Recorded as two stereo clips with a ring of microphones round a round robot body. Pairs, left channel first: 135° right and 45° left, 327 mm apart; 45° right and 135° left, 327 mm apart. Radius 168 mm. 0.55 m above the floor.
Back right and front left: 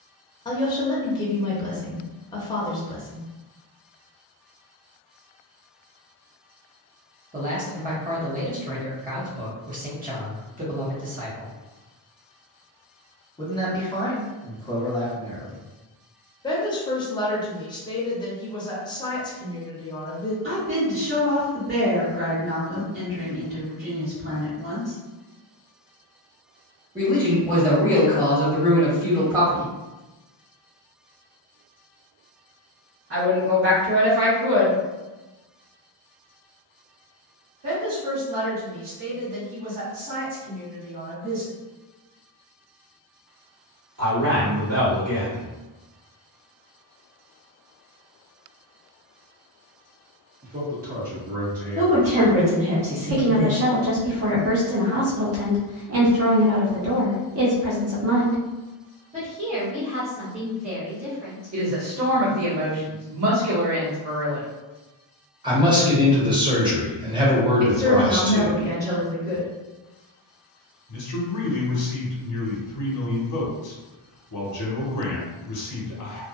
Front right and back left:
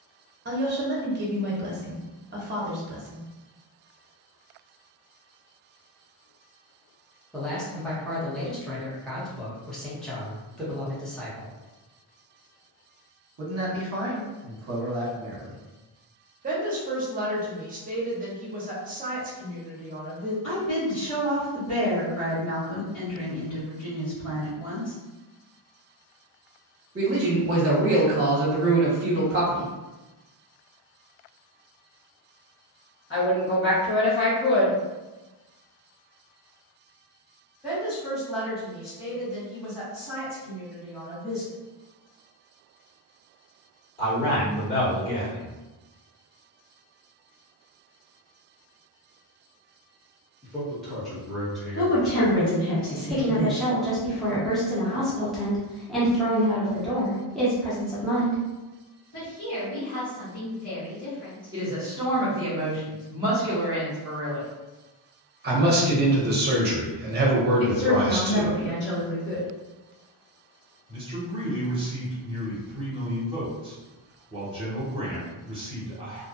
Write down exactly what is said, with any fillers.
Alyosha, let me give you my blessing, a father's blessing." The last and by far the latest writer of God's book was Saint John, the beloved disciple. Wouldn't that be fine? And Clover laughed merrily. Benda's first letter to me stated that he was at science community on a vid. "I bid to show off the bear," cried Malcolm, entering into Virginia's plan at once. "Religion was the real cause of the ruin of feudal property." "I wouldn't go back to it if I could." Benda's first letter to me stated that he was at science community on a visit. I rang the bell again. He felt the touch of red tape. Who would temperance and hep C C picking up a shell just before it bursts in a hospital tent and throwing it out of the door is presence of mind. But here we have something very different. It is a storm of the emotions, muscular and thoroughly. "I must get into the surgery and have a word it's with certain Rice, I'll too. Never be angelically good." Mister Greeley received nearly three million votes, while General Grant received a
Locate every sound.
0.5 s a woman speaking: 155° left, 0.7 m
7.3 s a man speaking: 40° left, 0.9 m
13.4 s a man speaking: 150° left, 0.8 m
16.4 s a woman speaking: 165° left, 0.7 m
20.4 s a woman speaking: 10° right, 1.4 m
26.9 s a man speaking: 120° left, 0.9 m
33.1 s a woman speaking: 5° left, 1.3 m
37.6 s a woman speaking: 45° left, 1.5 m
44.0 s a man speaking: 20° left, 1.7 m
50.4 s a man speaking: 40° left, 1.0 m
51.8 s a woman speaking: 15° right, 1.1 m
53.1 s a woman speaking: 45° left, 0.8 m
59.1 s a woman speaking: 25° right, 1.3 m
61.5 s a woman speaking: 60° left, 1.1 m
65.4 s a man speaking: 110° left, 0.8 m
67.6 s a woman speaking: 10° right, 2.0 m
70.9 s a man speaking: 155° right, 1.0 m